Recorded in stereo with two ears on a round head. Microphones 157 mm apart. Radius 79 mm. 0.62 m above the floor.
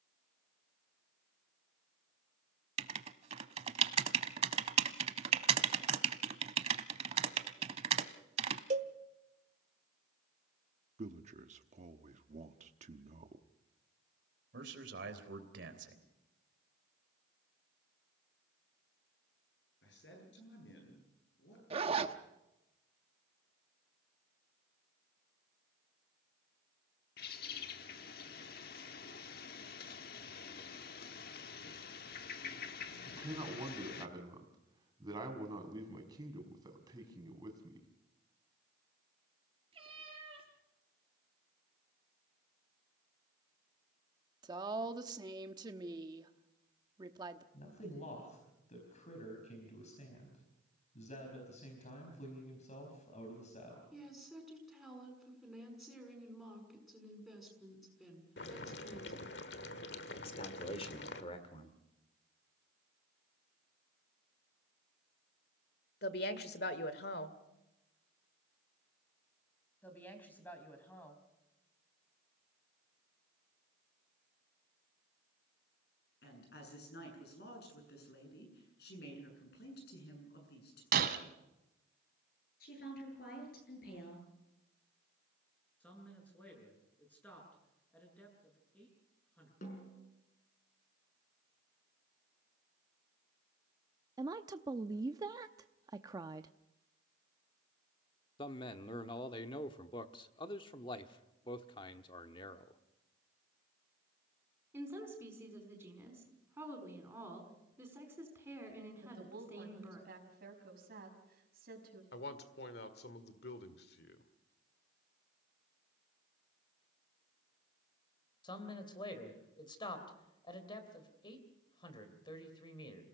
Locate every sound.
2.8 s writing: 35° right (ahead or behind), 0.9 m
8.7 s a cowbell: 45° right (ahead or behind), 1.0 m
11.0 s a man speaking: 40° right (ahead or behind), 1.1 m
14.5 s a man speaking: 70° right (ahead or behind), 3.5 m
19.8 s a man speaking: 65° left (ahead or behind), 10 m
21.7 s a zipper: 35° right (ahead or behind), 1.1 m
27.2 s a bird: 60° left (ahead or behind), 1.2 m
33.1 s a man speaking: 20° right (ahead or behind), 4 m
39.7 s a cat meowing: 30° right (ahead or behind), 5.5 m
44.4 s a woman speaking: 25° right (ahead or behind), 1.2 m
47.5 s a man speaking: 45° left (ahead or behind), 4.5 m
53.9 s a woman speaking: centre (ahead or behind), 6.5 m
58.4 s boiling: 65° left (ahead or behind), 1.3 m
60.2 s a man speaking: 35° left (ahead or behind), 2.5 m
66.0 s a woman speaking: 60° left (ahead or behind), 1.7 m
69.8 s a woman speaking: 10° left (ahead or behind), 3.5 m
76.2 s a woman speaking: 60° left (ahead or behind), 8 m
80.9 s breaking glass: 60° right (ahead or behind), 1.9 m
82.6 s a woman speaking: 55° left (ahead or behind), 10 m
85.8 s a man speaking: 10° left (ahead or behind), 7.5 m
89.6 s a snare drum: 45° left (ahead or behind), 5.5 m
94.2 s a woman speaking: 20° right (ahead or behind), 0.6 m
98.4 s a man speaking: 30° left (ahead or behind), 1.1 m
104.7 s a woman speaking: 10° right (ahead or behind), 5.5 m
109.0 s a woman speaking: 60° right (ahead or behind), 5.5 m
112.1 s a man speaking: 65° left (ahead or behind), 1.7 m
118.4 s a man speaking: 30° left (ahead or behind), 3.5 m